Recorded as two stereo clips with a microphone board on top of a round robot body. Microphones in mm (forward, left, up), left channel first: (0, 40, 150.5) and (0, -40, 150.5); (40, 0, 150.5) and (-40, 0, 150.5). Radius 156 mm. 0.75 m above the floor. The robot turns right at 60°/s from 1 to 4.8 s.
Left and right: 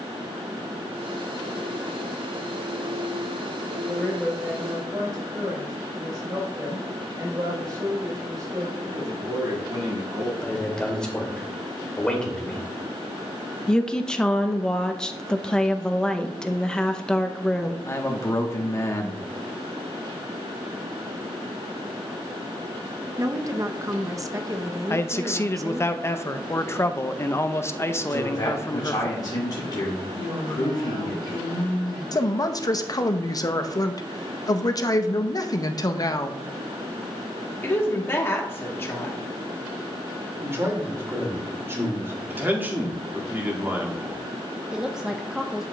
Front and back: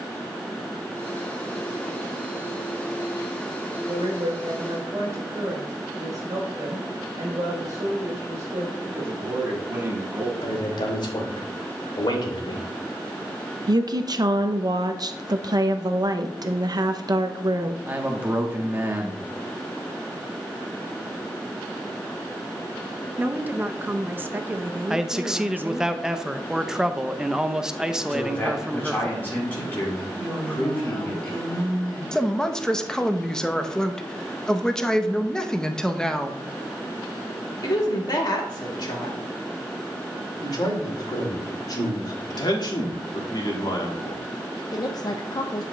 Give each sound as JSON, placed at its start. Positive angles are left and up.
{"t": 3.9, "sound": "a woman speaking", "azimuth_deg": 170, "distance_m": 4.0}
{"t": 8.8, "sound": "a man speaking", "azimuth_deg": -120, "distance_m": 2.0}
{"t": 10.4, "sound": "a man speaking", "azimuth_deg": 10, "distance_m": 2.5}
{"t": 13.7, "sound": "a woman speaking", "azimuth_deg": 170, "distance_m": 0.8}
{"t": 17.9, "sound": "a man speaking", "azimuth_deg": 120, "distance_m": 1.1}
{"t": 23.2, "sound": "a woman speaking", "azimuth_deg": -120, "distance_m": 0.9}
{"t": 24.9, "sound": "a man speaking", "azimuth_deg": 100, "distance_m": 0.7}
{"t": 28.1, "sound": "a man speaking", "azimuth_deg": 60, "distance_m": 2.0}
{"t": 30.1, "sound": "a woman speaking", "azimuth_deg": -80, "distance_m": 4.5}
{"t": 32.1, "sound": "a man speaking", "azimuth_deg": 80, "distance_m": 0.9}
{"t": 37.6, "sound": "a woman speaking", "azimuth_deg": 30, "distance_m": 2.0}
{"t": 40.4, "sound": "a man speaking", "azimuth_deg": -35, "distance_m": 2.5}
{"t": 42.3, "sound": "a man speaking", "azimuth_deg": -25, "distance_m": 1.9}
{"t": 44.7, "sound": "a woman speaking", "azimuth_deg": -10, "distance_m": 0.7}